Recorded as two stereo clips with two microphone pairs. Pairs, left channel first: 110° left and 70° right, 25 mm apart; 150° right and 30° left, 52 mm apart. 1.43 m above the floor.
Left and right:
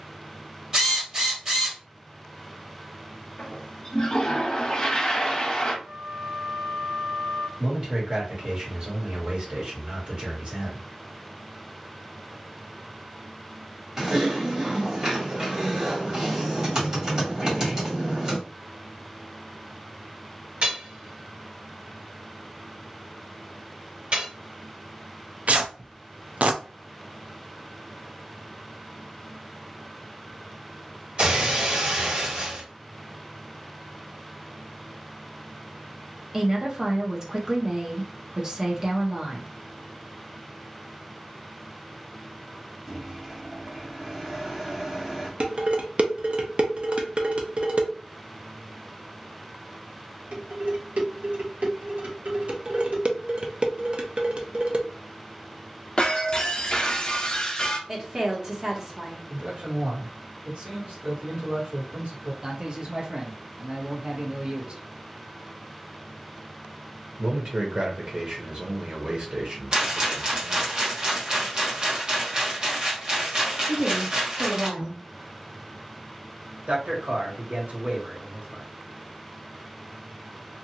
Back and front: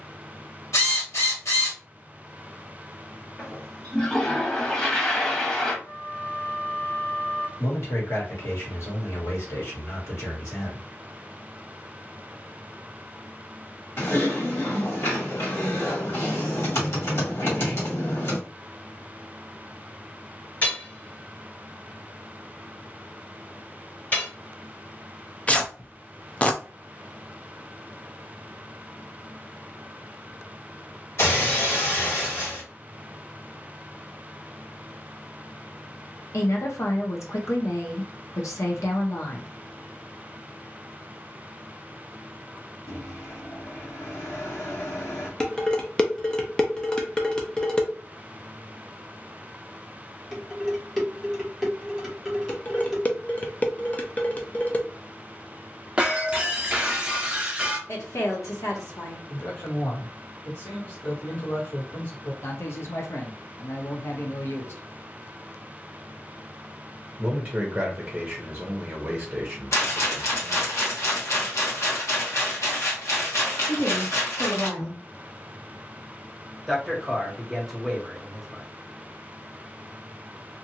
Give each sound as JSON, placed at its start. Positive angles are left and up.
{"t": 0.7, "sound": "a drill", "azimuth_deg": -130, "distance_m": 1.7}
{"t": 3.4, "sound": "a toilet flushing", "azimuth_deg": 145, "distance_m": 0.8}
{"t": 5.8, "sound": "a flute", "azimuth_deg": -90, "distance_m": 0.6}
{"t": 7.6, "sound": "a man speaking", "azimuth_deg": -120, "distance_m": 1.7}
{"t": 14.0, "sound": "typing on a keyboard", "azimuth_deg": -135, "distance_m": 1.9}
{"t": 20.6, "sound": "hammering", "azimuth_deg": -100, "distance_m": 1.8}
{"t": 25.5, "sound": "tearing paper", "azimuth_deg": -85, "distance_m": 0.5}
{"t": 31.2, "sound": "breaking glass", "azimuth_deg": -115, "distance_m": 2.0}
{"t": 36.3, "sound": "a woman speaking", "azimuth_deg": -130, "distance_m": 1.0}
{"t": 42.9, "sound": "a microwave", "azimuth_deg": -150, "distance_m": 1.3}
{"t": 45.4, "sound": "dishes clattering", "azimuth_deg": -80, "distance_m": 0.7}
{"t": 50.3, "sound": "dishes clattering", "azimuth_deg": -60, "distance_m": 1.3}
{"t": 52.5, "sound": "dishes clattering", "azimuth_deg": -100, "distance_m": 0.6}
{"t": 56.0, "sound": "breaking glass", "azimuth_deg": 95, "distance_m": 0.7}
{"t": 57.9, "sound": "a woman speaking", "azimuth_deg": -135, "distance_m": 1.4}
{"t": 59.3, "sound": "a man speaking", "azimuth_deg": -115, "distance_m": 1.7}
{"t": 62.4, "sound": "a man speaking", "azimuth_deg": -120, "distance_m": 0.8}
{"t": 67.2, "sound": "a man speaking", "azimuth_deg": -35, "distance_m": 0.8}
{"t": 69.7, "sound": "a rattle", "azimuth_deg": -125, "distance_m": 1.3}
{"t": 73.7, "sound": "a woman speaking", "azimuth_deg": -105, "distance_m": 1.6}
{"t": 76.7, "sound": "a man speaking", "azimuth_deg": -55, "distance_m": 1.2}